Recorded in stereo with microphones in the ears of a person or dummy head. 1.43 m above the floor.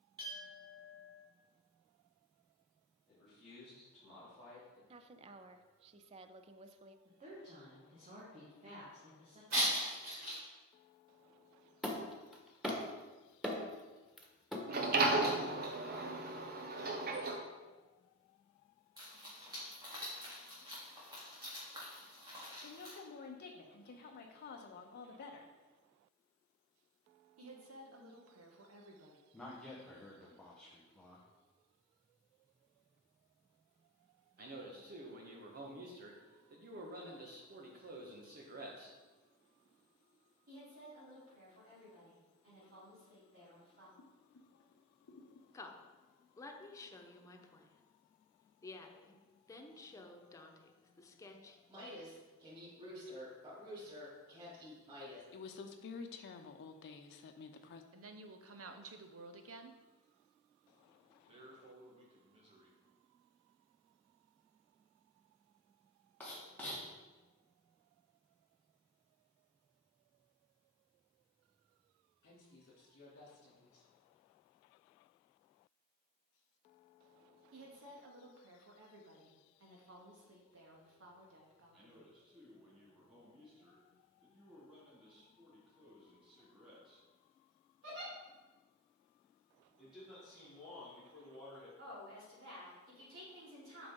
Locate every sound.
0.2 s a clink: 25° right (ahead or behind), 1.7 m
3.1 s a man speaking: centre (ahead or behind), 2.5 m
4.9 s a woman speaking: 30° right (ahead or behind), 0.5 m
7.0 s a woman speaking: 40° right (ahead or behind), 1.6 m
9.5 s breaking glass: 50° right (ahead or behind), 1.8 m
11.8 s hammering: centre (ahead or behind), 1.2 m
14.7 s a sliding door: 50° right (ahead or behind), 0.6 m
19.0 s frying: 20° right (ahead or behind), 1.9 m
22.6 s a woman speaking: 60° left (ahead or behind), 1.0 m
27.4 s a woman speaking: 85° right, 1.3 m
29.3 s a man speaking: 5° left (ahead or behind), 1.0 m
34.4 s a man speaking: 55° right (ahead or behind), 1.3 m
40.5 s a woman speaking: 65° right (ahead or behind), 3.5 m
44.0 s boiling: 70° left (ahead or behind), 0.9 m
45.5 s a woman speaking: 15° left (ahead or behind), 0.9 m
51.7 s a woman speaking: 25° right (ahead or behind), 3 m
55.3 s a woman speaking: 65° left (ahead or behind), 0.8 m
57.9 s a woman speaking: 70° right (ahead or behind), 0.6 m
61.2 s a man speaking: 35° right (ahead or behind), 1.4 m
66.2 s writing: 10° left (ahead or behind), 2 m
72.2 s a woman speaking: 60° left (ahead or behind), 3 m
77.5 s a woman speaking: 75° right (ahead or behind), 1.4 m
81.7 s a man speaking: 15° right (ahead or behind), 2 m
87.8 s a giggle: 80° right, 3 m
89.8 s a man speaking: 5° right (ahead or behind), 3.5 m
91.8 s a woman speaking: 75° right (ahead or behind), 3.5 m